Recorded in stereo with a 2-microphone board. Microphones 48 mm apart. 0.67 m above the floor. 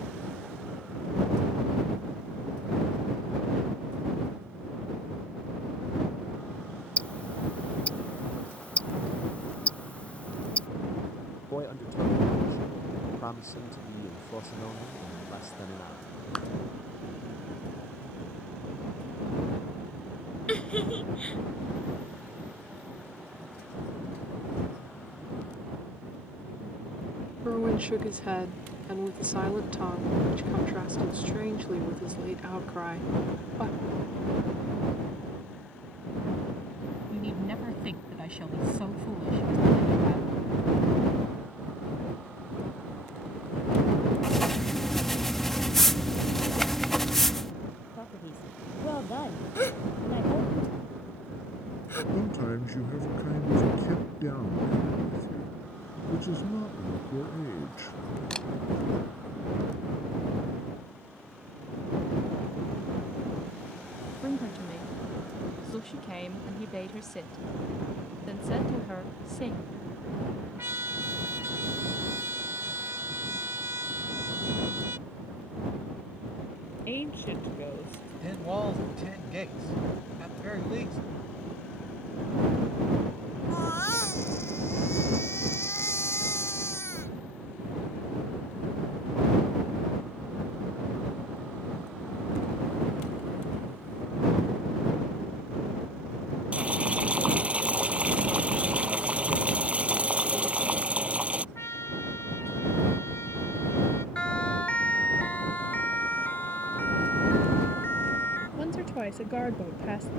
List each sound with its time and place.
7.0 s ticking: 25° left (ahead or behind)
11.5 s a man speaking: 85° left
16.4 s a clap: 15° left (ahead or behind)
20.5 s a giggle: 25° left (ahead or behind)
27.4 s a woman speaking: 30° right (ahead or behind)
37.1 s a woman speaking: 20° right (ahead or behind)
44.2 s writing: 5° left (ahead or behind)
48.0 s a man speaking: 55° left (ahead or behind)
49.5 s a gasp: 60° left (ahead or behind)
52.1 s a man speaking: 75° left (ahead or behind)
58.3 s a camera shutter: 15° left (ahead or behind)
64.2 s a woman speaking: 5° left (ahead or behind)
70.6 s a trumpet: 60° right (ahead or behind)
76.9 s a woman speaking: 50° left (ahead or behind)
78.2 s a man speaking: 15° right (ahead or behind)
83.5 s a baby crying: 65° left (ahead or behind)
96.5 s boiling: 25° right (ahead or behind)
101.5 s a trumpet: 65° left (ahead or behind)
104.2 s a siren: 20° left (ahead or behind); by 108.5 s 50° left (ahead or behind)
108.6 s a woman speaking: 10° left (ahead or behind)